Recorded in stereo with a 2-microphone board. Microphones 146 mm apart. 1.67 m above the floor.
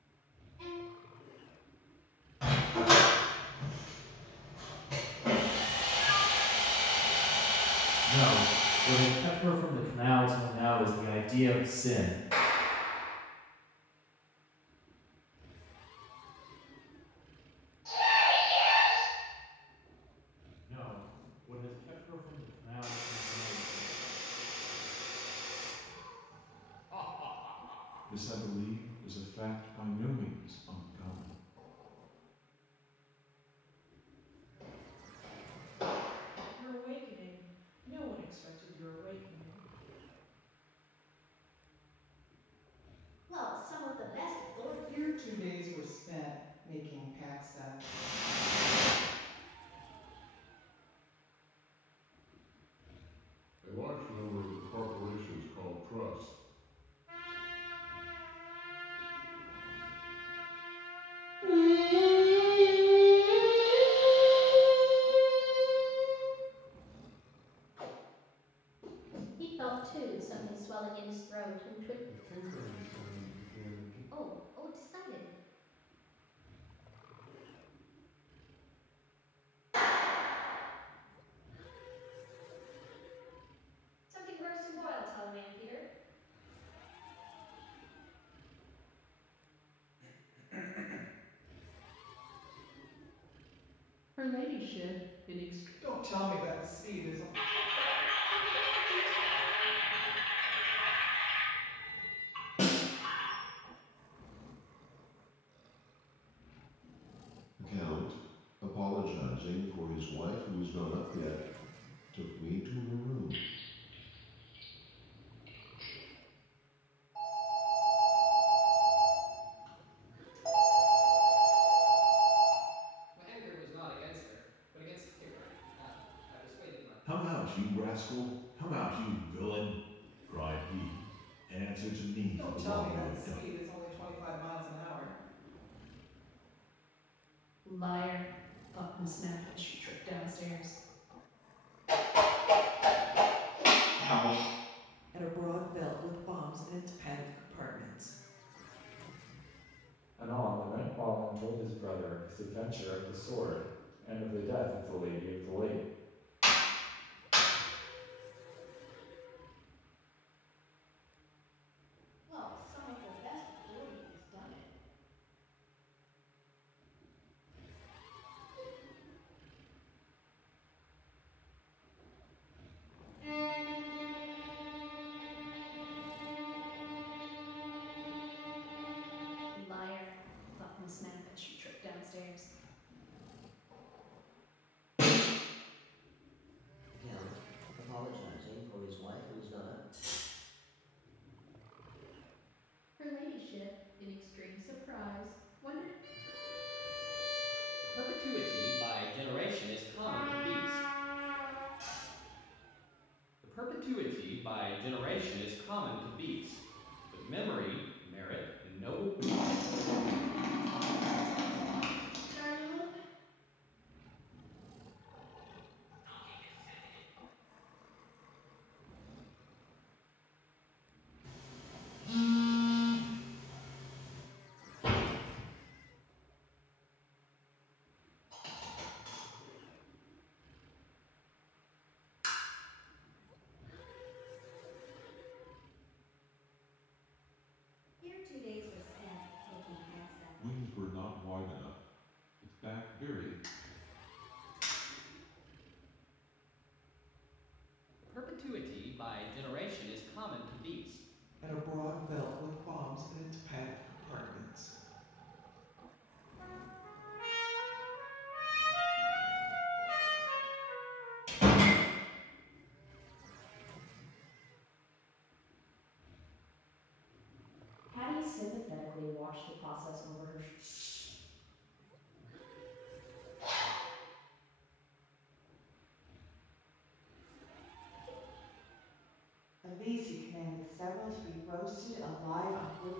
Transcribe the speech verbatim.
No, what had kept her from the canal till now was the idea of sin. No, what has kept her from the canal till now is... This, I believe, is a fact by no means uncommon. Your awakening. No one expected your awakening. Well, some of the best authority. Here, two days were spent making pack stuff. A large number of the corporations called trusts He felt, too, something swelling in his throat and twi- The tinkering sound began again. Oh, oh, decided. Something to roast and boil, tall man Peter. Her ladyship, in extreme... Don't tell me that the speed is... Count, apologizing for his wife, who is not up yet, took me to her room. My anger was not against her, but against Peter. Uh, I persuaded my... Come out, you rascal! Come out, you villain! Cried he. Answer to me for the wrong you have done. Don't tell me that the speed is only twenty-five miles an hour. Liar, thought Miss Mapp as she tripped downstairs. Ow. At a broad belt with bombs in its padded compartments. Anon the night Balin told his brother his adventure of the sword, and of the death of the Lady of the Lake. Well, some of the best authority has done it. Liar, thought Miss Mapp as she tripped downstairs. Count, apologizing for his wife who is not up. Her ladyship, in extreme surprise, wondered... Perpetuity by generation is common to beasts. The perpetuity by generation is common to beasts, but memory, merit, and noble... Here two days were spent making pack stuff. Wings were not wide enough. Its back very... Perpetuity by generation is common to beasts. At a broad belt with bombs in its padded compartments. Hattie sympathetically watched the process over her sh- Of these he commanded several to be roasted alive on wood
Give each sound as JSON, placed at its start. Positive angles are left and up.
{"t": 0.6, "sound": "a violin", "side_deg": 0, "distance_m": 1.4}
{"t": 2.4, "sound": "a dog barking", "side_deg": 0, "distance_m": 1.0}
{"t": 5.3, "sound": "sawing", "side_deg": -60, "distance_m": 0.7}
{"t": 8.1, "sound": "a man speaking", "side_deg": 60, "distance_m": 1.6}
{"t": 12.3, "sound": "a clap", "side_deg": 40, "distance_m": 1.5}
{"t": 17.9, "sound": "a scream", "side_deg": 25, "distance_m": 1.0}
{"t": 20.6, "sound": "a man speaking", "side_deg": 55, "distance_m": 1.1}
{"t": 22.8, "sound": "a buzzer", "side_deg": -30, "distance_m": 1.7}
{"t": 25.8, "sound": "laughter", "side_deg": 35, "distance_m": 0.6}
{"t": 28.1, "sound": "a man speaking", "side_deg": 40, "distance_m": 0.7}
{"t": 34.6, "sound": "footsteps", "side_deg": 20, "distance_m": 1.8}
{"t": 36.6, "sound": "a woman speaking", "side_deg": -15, "distance_m": 1.2}
{"t": 43.3, "sound": "a woman speaking", "side_deg": 70, "distance_m": 1.5}
{"t": 44.9, "sound": "a woman speaking", "side_deg": 45, "distance_m": 1.4}
{"t": 47.8, "sound": "a whoosh", "side_deg": 50, "distance_m": 0.5}
{"t": 53.6, "sound": "a man speaking", "side_deg": -45, "distance_m": 0.7}
{"t": 57.1, "sound": "a trumpet", "side_deg": -25, "distance_m": 0.9}
{"t": 61.4, "sound": "singing", "side_deg": -50, "distance_m": 0.5}
{"t": 67.8, "sound": "tape being pulled", "side_deg": 10, "distance_m": 1.3}
{"t": 69.4, "sound": "a woman speaking", "side_deg": 20, "distance_m": 0.9}
{"t": 72.0, "sound": "a man speaking", "side_deg": -20, "distance_m": 0.9}
{"t": 74.1, "sound": "a woman speaking", "side_deg": -25, "distance_m": 0.5}
{"t": 79.7, "sound": "a clap", "side_deg": 40, "distance_m": 1.2}
{"t": 84.1, "sound": "a woman speaking", "side_deg": 60, "distance_m": 1.7}
{"t": 90.0, "sound": "throat clearing", "side_deg": -45, "distance_m": 0.5}
{"t": 94.2, "sound": "a woman speaking", "side_deg": -15, "distance_m": 0.6}
{"t": 95.8, "sound": "a woman speaking", "side_deg": 65, "distance_m": 1.4}
{"t": 97.3, "sound": "typing on a keyboard", "side_deg": 5, "distance_m": 0.9}
{"t": 102.6, "sound": "a snare drum", "side_deg": 50, "distance_m": 0.5}
{"t": 107.6, "sound": "a man speaking", "side_deg": 35, "distance_m": 0.6}
{"t": 113.3, "sound": "keys jangling", "side_deg": -30, "distance_m": 0.7}
{"t": 117.2, "sound": "a phone ringing", "side_deg": 20, "distance_m": 1.0}
{"t": 123.2, "sound": "a man speaking", "side_deg": -65, "distance_m": 0.8}
{"t": 127.0, "sound": "a man speaking", "side_deg": 65, "distance_m": 1.7}
{"t": 132.4, "sound": "a woman speaking", "side_deg": 10, "distance_m": 0.9}
{"t": 137.7, "sound": "a woman speaking", "side_deg": 30, "distance_m": 1.0}
{"t": 141.9, "sound": "a whoosh", "side_deg": 60, "distance_m": 0.5}
{"t": 145.1, "sound": "a woman speaking", "side_deg": -60, "distance_m": 0.5}
{"t": 150.2, "sound": "a man speaking", "side_deg": 45, "distance_m": 1.2}
{"t": 156.4, "sound": "a clap", "side_deg": 50, "distance_m": 1.3}
{"t": 162.3, "sound": "a woman speaking", "side_deg": -55, "distance_m": 0.7}
{"t": 168.6, "sound": "a cowbell", "side_deg": -35, "distance_m": 1.0}
{"t": 173.2, "sound": "a violin", "side_deg": 10, "distance_m": 0.7}
{"t": 179.5, "sound": "a woman speaking", "side_deg": 25, "distance_m": 0.7}
{"t": 185.0, "sound": "a snare drum", "side_deg": 50, "distance_m": 0.9}
{"t": 186.9, "sound": "a man speaking", "side_deg": -35, "distance_m": 0.6}
{"t": 189.9, "sound": "cutlery clinking", "side_deg": 60, "distance_m": 1.3}
{"t": 193.0, "sound": "a woman speaking", "side_deg": 80, "distance_m": 1.0}
{"t": 196.0, "sound": "a violin", "side_deg": 40, "distance_m": 1.3}
{"t": 197.8, "sound": "a man speaking", "side_deg": -60, "distance_m": 0.5}
{"t": 200.1, "sound": "a trumpet", "side_deg": 15, "distance_m": 1.8}
{"t": 201.8, "sound": "a cupboard door", "side_deg": -50, "distance_m": 0.6}
{"t": 203.4, "sound": "a man speaking", "side_deg": 10, "distance_m": 0.7}
{"t": 209.2, "sound": "a splash", "side_deg": 45, "distance_m": 0.5}
{"t": 212.3, "sound": "a child speaking", "side_deg": -25, "distance_m": 0.9}
{"t": 216.0, "sound": "whispering", "side_deg": -85, "distance_m": 0.5}
{"t": 221.2, "sound": "a phone buzzing", "side_deg": 15, "distance_m": 0.8}
{"t": 224.8, "sound": "a door slam", "side_deg": 40, "distance_m": 1.2}
{"t": 228.3, "sound": "a dropped coin", "side_deg": 30, "distance_m": 1.7}
{"t": 232.2, "sound": "tapping", "side_deg": -75, "distance_m": 0.7}
{"t": 238.0, "sound": "a woman speaking", "side_deg": 70, "distance_m": 1.6}
{"t": 240.4, "sound": "a man speaking", "side_deg": 65, "distance_m": 1.4}
{"t": 243.4, "sound": "a camera shutter", "side_deg": 65, "distance_m": 0.6}
{"t": 248.0, "sound": "a man speaking", "side_deg": 5, "distance_m": 0.5}
{"t": 251.4, "sound": "a woman speaking", "side_deg": -50, "distance_m": 0.6}
{"t": 256.4, "sound": "a trumpet", "side_deg": 75, "distance_m": 1.2}
{"t": 261.3, "sound": "a door slam", "side_deg": -50, "distance_m": 1.0}
{"t": 267.9, "sound": "a woman speaking", "side_deg": -50, "distance_m": 0.9}
{"t": 270.6, "sound": "a dropped coin", "side_deg": 10, "distance_m": 1.9}
{"t": 273.4, "sound": "a zipper", "side_deg": 60, "distance_m": 1.3}
{"t": 278.1, "sound": "a cowbell", "side_deg": 80, "distance_m": 0.5}
{"t": 279.6, "sound": "a woman speaking", "side_deg": 45, "distance_m": 1.1}